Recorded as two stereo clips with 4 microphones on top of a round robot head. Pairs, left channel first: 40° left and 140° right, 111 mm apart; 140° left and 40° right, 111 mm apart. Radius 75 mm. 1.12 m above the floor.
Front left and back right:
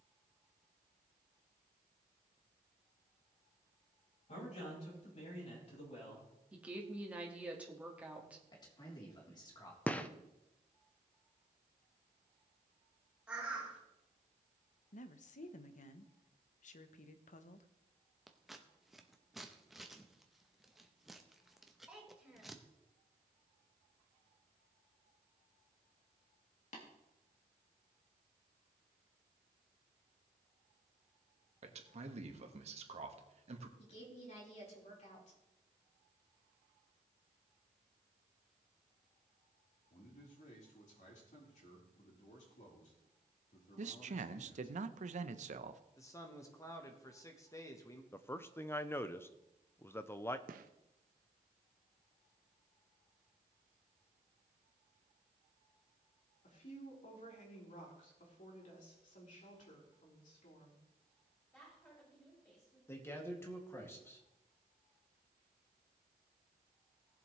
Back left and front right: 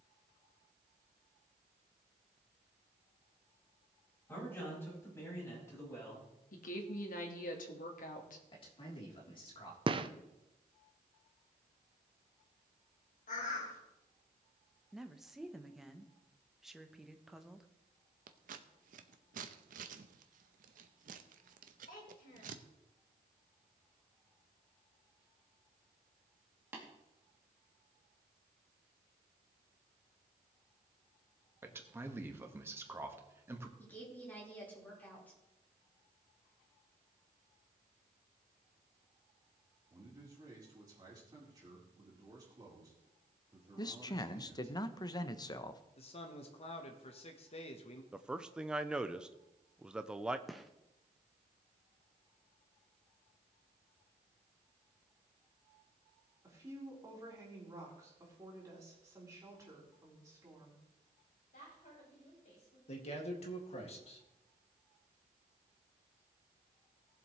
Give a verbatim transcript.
He gave me an idea to work out. Never see them again? She repeated, puzzled. I took my leave of Missus Croft and pr- He gave me an idea to work out. When it is raised to its highest temperature with the doors closed, the This thermometer chance did begins. not present itself. The sun was clouded for six days. We The first thing I noticed was that the light... A few overhanging rocks afforded us some shelter from the storm. That part of the moon base would They gathered to a crisis.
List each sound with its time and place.
4.3 s a man speaking: 70° left, 5.5 m; by 6.3 s 75° left, 7.5 m
6.5 s a woman speaking: 140° left, 1.8 m
8.5 s a man speaking: 95° left, 3.5 m
9.9 s a gunshot: 35° right, 0.8 m
13.3 s a bird: 140° left, 2 m
14.9 s a woman speaking: 45° left, 0.9 m
18.3 s scissors: 55° right, 0.8 m
21.9 s a child speaking: 135° left, 3.5 m
26.7 s tapping: 30° left, 2.5 m
31.6 s a man speaking: 110° right, 1.6 m
33.8 s a woman speaking: 65° left, 4.5 m
39.9 s a man speaking: 20° left, 4 m
43.8 s a man speaking: 160° right, 0.8 m
46.0 s a man speaking: 100° left, 1.2 m
48.1 s a man speaking: 30° left, 0.6 m
50.5 s a gunshot: 130° right, 0.6 m
56.4 s a woman speaking: 25° left, 4 m
61.5 s a woman speaking: 110° left, 6 m
62.9 s a man speaking: 105° left, 2.5 m